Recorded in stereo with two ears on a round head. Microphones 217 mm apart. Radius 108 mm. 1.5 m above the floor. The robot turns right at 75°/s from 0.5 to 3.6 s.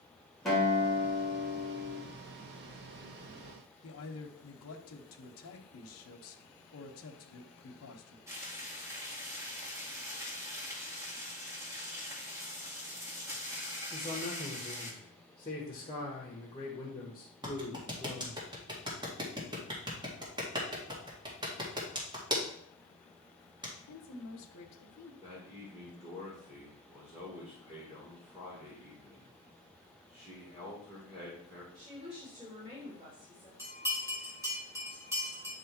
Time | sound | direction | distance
0.5 | a guitar | straight ahead | 2.5 m
3.8 | a man speaking | 60° left (ahead or behind) | 1.1 m
8.3 | frying | 10° right (ahead or behind) | 1.9 m
13.9 | a man speaking | 15° left (ahead or behind) | 1.5 m
17.4 | a clap | 20° right (ahead or behind) | 2 m
23.9 | a woman speaking | 75° left (ahead or behind) | 1.1 m
25.2 | a man speaking | 5° right (ahead or behind) | 2.5 m
31.7 | a woman speaking | 30° right (ahead or behind) | 4.5 m
33.6 | a bell | 10° right (ahead or behind) | 3 m